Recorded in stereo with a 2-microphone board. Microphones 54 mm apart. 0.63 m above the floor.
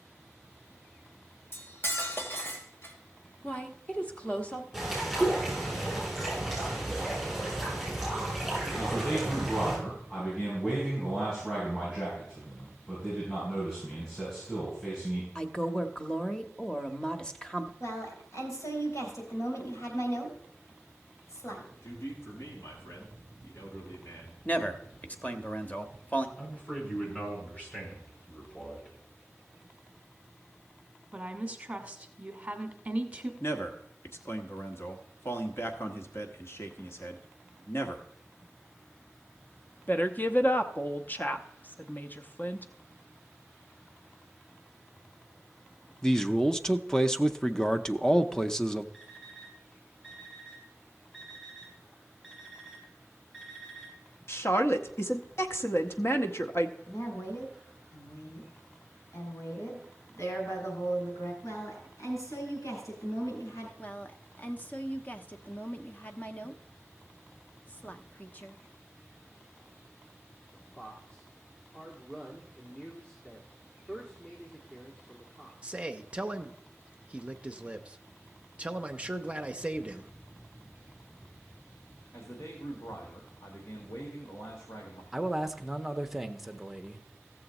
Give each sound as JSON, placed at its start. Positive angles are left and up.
{"t": 1.5, "sound": "cutlery clinking", "side_deg": 45, "distance_m": 1.5}
{"t": 3.4, "sound": "a woman speaking", "side_deg": 25, "distance_m": 1.2}
{"t": 4.7, "sound": "a bird", "side_deg": 5, "distance_m": 6.5}
{"t": 8.8, "sound": "a man speaking", "side_deg": 15, "distance_m": 7.0}
{"t": 15.3, "sound": "a woman speaking", "side_deg": 15, "distance_m": 0.9}
{"t": 17.8, "sound": "a woman speaking", "side_deg": 80, "distance_m": 3.5}
{"t": 21.8, "sound": "a man speaking", "side_deg": 65, "distance_m": 4.0}
{"t": 24.4, "sound": "a man speaking", "side_deg": 30, "distance_m": 1.0}
{"t": 26.4, "sound": "a man speaking", "side_deg": 30, "distance_m": 6.0}
{"t": 31.1, "sound": "a woman speaking", "side_deg": -20, "distance_m": 1.2}
{"t": 33.4, "sound": "a man speaking", "side_deg": 50, "distance_m": 1.1}
{"t": 39.9, "sound": "a woman speaking", "side_deg": 35, "distance_m": 0.7}
{"t": 46.0, "sound": "a man speaking", "side_deg": 10, "distance_m": 0.6}
{"t": 48.9, "sound": "an alarm clock", "side_deg": 10, "distance_m": 6.0}
{"t": 54.3, "sound": "a woman speaking", "side_deg": 50, "distance_m": 0.8}
{"t": 56.9, "sound": "a woman speaking", "side_deg": 70, "distance_m": 3.5}
{"t": 61.4, "sound": "a woman speaking", "side_deg": 75, "distance_m": 5.0}
{"t": 63.8, "sound": "a woman speaking", "side_deg": 30, "distance_m": 0.8}
{"t": 70.5, "sound": "a man speaking", "side_deg": 20, "distance_m": 1.4}
{"t": 75.6, "sound": "a man speaking", "side_deg": -20, "distance_m": 0.6}
{"t": 82.1, "sound": "a man speaking", "side_deg": 70, "distance_m": 1.7}
{"t": 85.1, "sound": "a man speaking", "side_deg": -5, "distance_m": 0.7}